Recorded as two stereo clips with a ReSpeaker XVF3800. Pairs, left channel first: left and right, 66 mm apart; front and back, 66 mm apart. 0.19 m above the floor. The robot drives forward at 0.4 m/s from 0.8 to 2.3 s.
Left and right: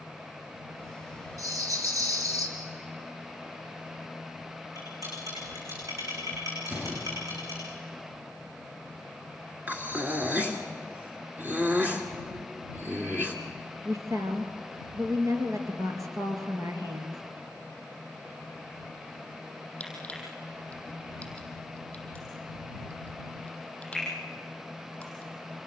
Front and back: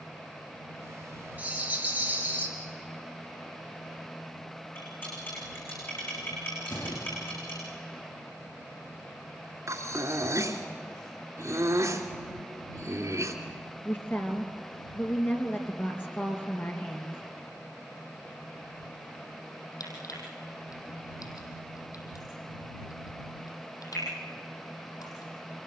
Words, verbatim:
We fell, but we never let the box fall from our hands.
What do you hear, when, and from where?
1.4 s a rattle: 115° right, 3.5 m; by 2.5 s 120° right, 3.5 m
4.8 s cutlery clinking: 60° right, 10 m
6.7 s a gunshot: 25° right, 4.5 m
9.7 s breathing: 155° right, 2.5 m
13.8 s a woman speaking: 60° right, 3 m
19.8 s crushing: 15° left, 6.5 m